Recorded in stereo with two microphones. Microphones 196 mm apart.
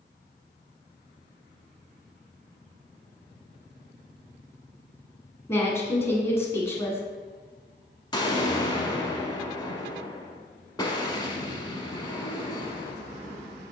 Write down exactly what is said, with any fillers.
Madge continued speechless.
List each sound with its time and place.
5.5 s a woman speaking: 15° left (ahead or behind), 1.2 m
8.1 s an explosion: 20° left (ahead or behind), 0.7 m